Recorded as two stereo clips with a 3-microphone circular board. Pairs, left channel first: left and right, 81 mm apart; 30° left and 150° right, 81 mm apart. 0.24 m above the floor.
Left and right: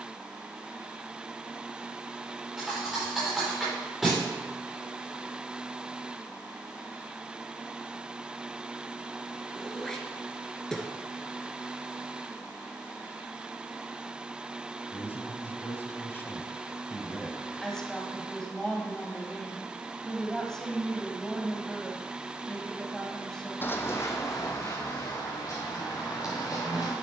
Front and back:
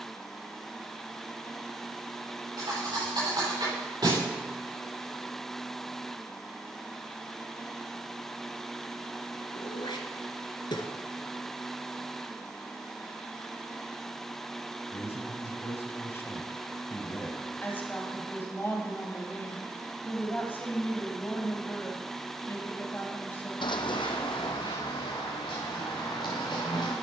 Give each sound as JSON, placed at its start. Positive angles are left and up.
{"t": 2.6, "sound": "a thud", "azimuth_deg": 180, "distance_m": 4.5}
{"t": 9.6, "sound": "throat clearing", "azimuth_deg": 10, "distance_m": 0.9}
{"t": 14.9, "sound": "a man speaking", "azimuth_deg": 50, "distance_m": 1.0}
{"t": 17.6, "sound": "a woman speaking", "azimuth_deg": 20, "distance_m": 1.4}
{"t": 23.6, "sound": "running footsteps", "azimuth_deg": 25, "distance_m": 0.7}